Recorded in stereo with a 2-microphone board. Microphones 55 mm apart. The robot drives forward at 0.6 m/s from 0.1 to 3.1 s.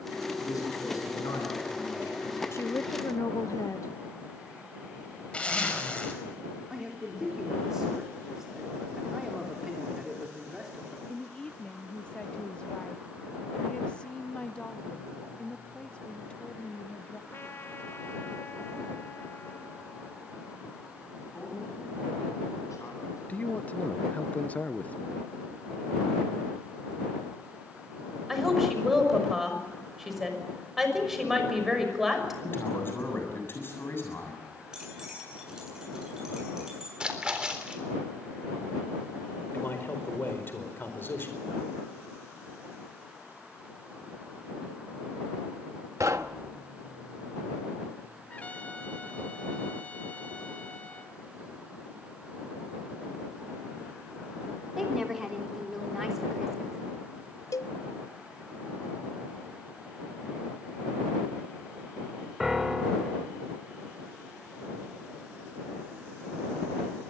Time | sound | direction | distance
0.4 | a man speaking | 90° left | 10 m
2.5 | a woman speaking | 50° left (ahead or behind) | 0.8 m
5.3 | a zipper | 20° left (ahead or behind) | 5 m
6.7 | a man speaking | 10° right (ahead or behind) | 3 m
11.1 | a woman speaking | 20° left (ahead or behind) | 0.6 m
17.3 | a trumpet | 45° left (ahead or behind) | 2 m
21.2 | a man speaking | 75° left (ahead or behind) | 10 m
23.3 | a man speaking | 30° left (ahead or behind) | 0.6 m
28.3 | a woman speaking | 5° right (ahead or behind) | 6 m
32.4 | a man speaking | 40° left (ahead or behind) | 7.5 m
34.7 | keys jangling | 10° right (ahead or behind) | 8 m
37.0 | a splash | 15° right (ahead or behind) | 3.5 m
39.5 | a man speaking | 40° left (ahead or behind) | 4.5 m
46.0 | knocking | 70° right (ahead or behind) | 1.1 m
48.3 | a trumpet | 30° left (ahead or behind) | 2.5 m
54.8 | a woman speaking | 5° right (ahead or behind) | 3.5 m
57.5 | a cowbell | 75° left (ahead or behind) | 0.6 m
62.4 | a piano | 5° right (ahead or behind) | 1.3 m